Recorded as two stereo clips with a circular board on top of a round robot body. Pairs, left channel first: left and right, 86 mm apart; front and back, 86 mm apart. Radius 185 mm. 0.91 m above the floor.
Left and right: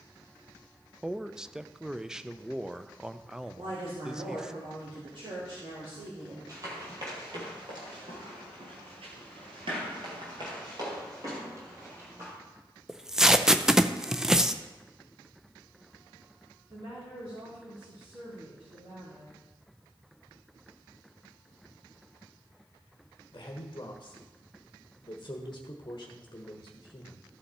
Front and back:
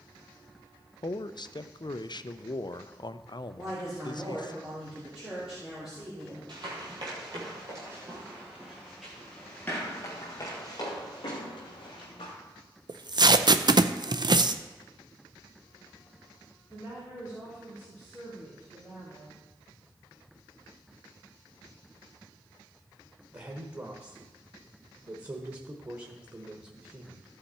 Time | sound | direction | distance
1.0 | a man speaking | 10° right | 0.6 m
3.6 | a woman speaking | 95° right | 3 m
6.5 | running footsteps | 145° right | 1.8 m
12.9 | tape being pulled | 175° right | 0.7 m
16.7 | a woman speaking | 110° right | 3.5 m
23.3 | a man speaking | 130° left | 1.4 m